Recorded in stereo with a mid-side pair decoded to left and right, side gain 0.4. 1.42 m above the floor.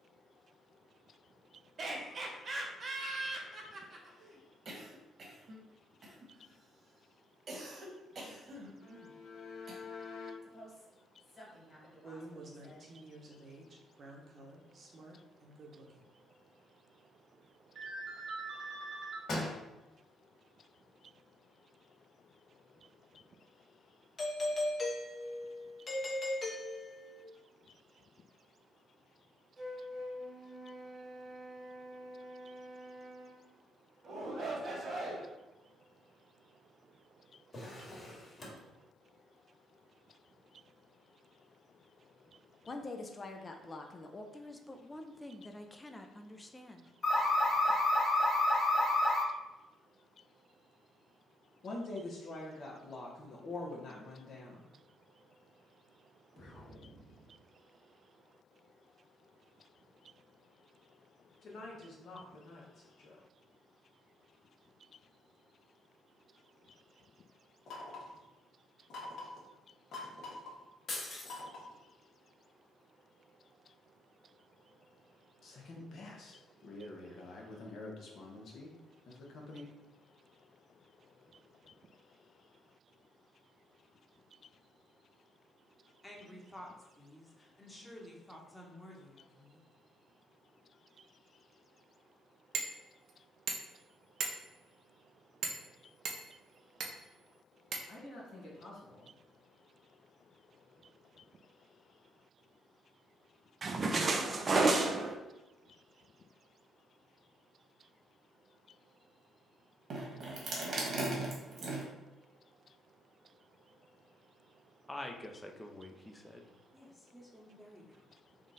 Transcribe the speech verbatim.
William was nineteen years of age, brown color, smart, and good looking. One day this dryer got blocked in the oil. There is but one thing that I cannot understand. One day this dryer got blocked and the ore would not run down. Tonight is not the night, Joe. Second best, reiterated I with an air of despondency as the company. Angry thoughts these, and surely thoughts unworthy of me. I do not think it possible. I guess I can wait, he said. Yes, yes, well, very good.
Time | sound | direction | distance
1.8 | laughter | 45° right | 1.2 m
4.7 | a cough | 50° right | 1.4 m
8.8 | a violin | 65° left | 0.7 m
10.4 | a woman speaking | 30° left | 2.0 m
12.0 | a woman speaking | 50° right | 1.1 m
17.8 | a ringtone | 60° right | 1.3 m
19.3 | a door slam | 65° left | 1.8 m
24.2 | a doorbell | 35° left | 1.0 m
29.6 | a flute | 30° right | 1.1 m
34.0 | a shout | 55° right | 1.4 m
37.5 | a drawer | 30° left | 1.8 m
42.7 | a woman speaking | 30° left | 0.6 m
44.3 | a woman speaking | 10° left | 0.6 m
47.0 | an alarm | 35° left | 2 m
51.6 | a woman speaking | 55° left | 1.0 m
56.4 | an explosion | 65° left | 1.6 m
61.4 | a woman speaking | 60° left | 1.4 m
67.7 | knocking | 65° left | 1.3 m
70.9 | breaking glass | 50° left | 1.6 m
75.4 | a man speaking | 65° left | 1.1 m
86.0 | a woman speaking | 15° left | 1.2 m
92.5 | hammering | 65° right | 0.7 m
97.9 | a man speaking | 70° left | 1.8 m
103.6 | a splash | 45° right | 0.5 m
109.9 | dripping | 55° right | 1.4 m
114.9 | a woman speaking | 10° left | 0.7 m
116.7 | a woman speaking | 15° right | 1.1 m